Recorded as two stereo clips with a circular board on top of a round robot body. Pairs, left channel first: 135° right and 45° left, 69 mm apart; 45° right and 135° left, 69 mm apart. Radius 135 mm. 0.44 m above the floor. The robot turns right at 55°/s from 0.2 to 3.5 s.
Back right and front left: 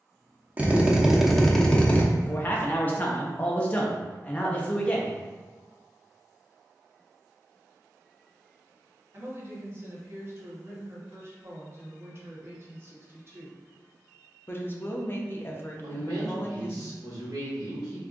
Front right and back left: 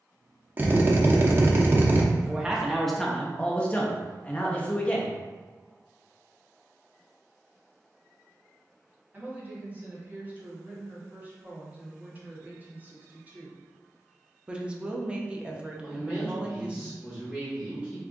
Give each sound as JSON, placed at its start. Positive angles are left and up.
{"t": 0.6, "sound": "a drill", "azimuth_deg": 95, "distance_m": 0.9}
{"t": 2.2, "sound": "a man speaking", "azimuth_deg": -165, "distance_m": 0.7}
{"t": 9.1, "sound": "a woman speaking", "azimuth_deg": 85, "distance_m": 1.5}
{"t": 14.5, "sound": "a woman speaking", "azimuth_deg": -160, "distance_m": 0.8}
{"t": 15.8, "sound": "a woman speaking", "azimuth_deg": 55, "distance_m": 1.7}